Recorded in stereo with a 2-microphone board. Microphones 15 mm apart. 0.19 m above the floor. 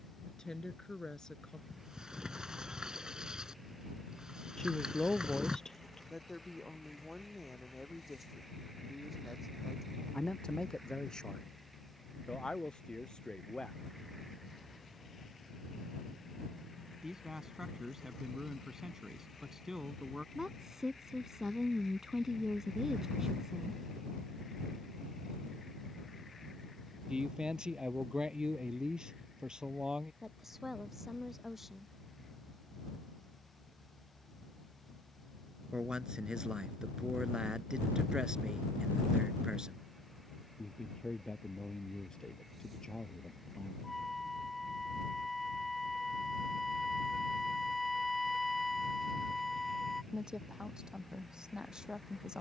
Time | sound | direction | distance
0.3 | a woman speaking | 50° left (ahead or behind) | ?
1.7 | a sliding door | 65° right (ahead or behind) | ?
4.6 | a woman speaking | 45° left (ahead or behind) | ?
6.1 | a woman speaking | 15° right (ahead or behind) | ?
10.1 | a man speaking | 55° left (ahead or behind) | ?
12.3 | a man speaking | 75° left (ahead or behind) | ?
17.0 | a man speaking | 35° right (ahead or behind) | ?
20.4 | a woman speaking | 35° right (ahead or behind) | ?
27.1 | a man speaking | 70° right (ahead or behind) | ?
30.2 | a woman speaking | 20° right (ahead or behind) | ?
35.7 | a man speaking | 60° right (ahead or behind) | ?
40.6 | a man speaking | 60° left (ahead or behind) | ?
43.8 | a flute | 10° left (ahead or behind) | ?
50.1 | a woman speaking | 60° right (ahead or behind) | ?